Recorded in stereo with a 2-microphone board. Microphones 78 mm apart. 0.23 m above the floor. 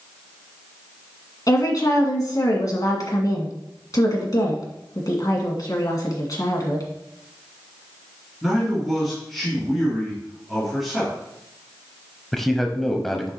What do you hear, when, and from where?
1.5 s a woman speaking: 55° left (ahead or behind), 2.5 m
8.4 s a man speaking: 5° right (ahead or behind), 2.5 m
12.3 s a man speaking: 5° left (ahead or behind), 1.0 m